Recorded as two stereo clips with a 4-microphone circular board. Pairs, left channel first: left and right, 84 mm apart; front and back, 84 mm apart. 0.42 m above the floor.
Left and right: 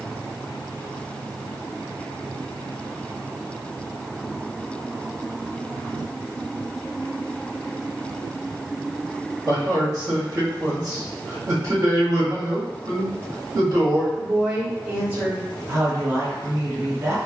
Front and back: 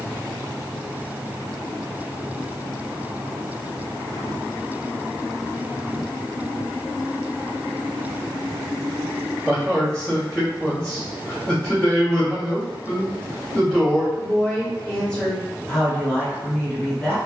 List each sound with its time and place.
9.5 s a man speaking: 60° right, 1.2 m
14.2 s a woman speaking: 55° right, 1.1 m
15.7 s a woman speaking: 75° right, 1.1 m